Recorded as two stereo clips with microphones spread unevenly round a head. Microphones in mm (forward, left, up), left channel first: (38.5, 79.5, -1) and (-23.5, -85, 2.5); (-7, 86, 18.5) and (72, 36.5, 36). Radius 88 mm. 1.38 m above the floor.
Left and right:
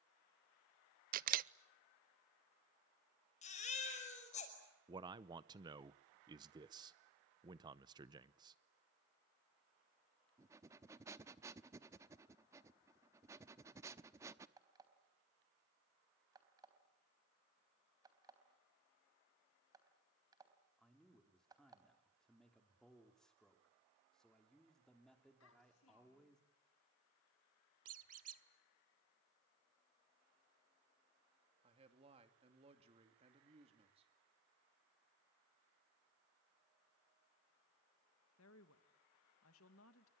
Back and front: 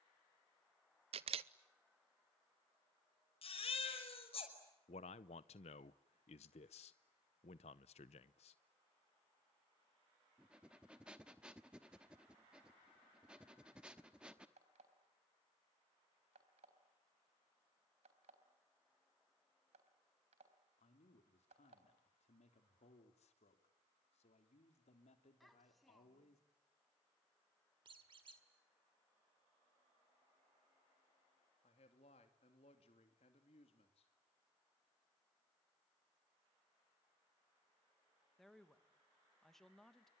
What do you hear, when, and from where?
1.1 s a camera shutter: 70° right, 0.6 m
3.4 s a baby crying: 125° left, 5.5 m
4.9 s a man speaking: straight behind, 0.7 m
10.4 s breathing: 65° right, 0.8 m
14.6 s an alarm clock: 40° right, 4 m
20.8 s a man speaking: 155° left, 3 m
25.4 s a child speaking: 55° left, 5.5 m
27.9 s a squeak: 75° right, 1.6 m
31.6 s a man speaking: 175° right, 2.5 m
38.4 s a woman speaking: 60° left, 2 m